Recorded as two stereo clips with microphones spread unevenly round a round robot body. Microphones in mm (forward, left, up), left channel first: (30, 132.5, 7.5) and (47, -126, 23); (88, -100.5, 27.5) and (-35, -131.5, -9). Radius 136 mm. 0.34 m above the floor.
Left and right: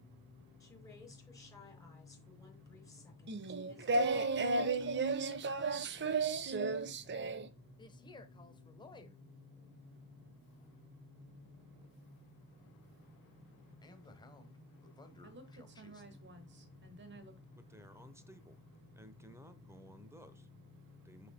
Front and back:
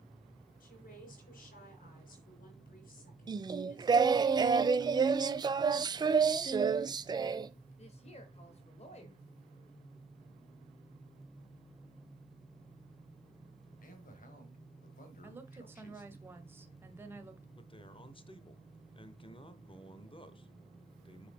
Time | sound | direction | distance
0.6 | a woman speaking | 15° left | 4 m
3.3 | singing | 130° right | 0.6 m
7.8 | a woman speaking | 40° left | 1.4 m
13.8 | a man speaking | 25° left | 1.7 m
15.2 | a woman speaking | 120° right | 1.5 m
17.6 | a man speaking | 10° right | 0.8 m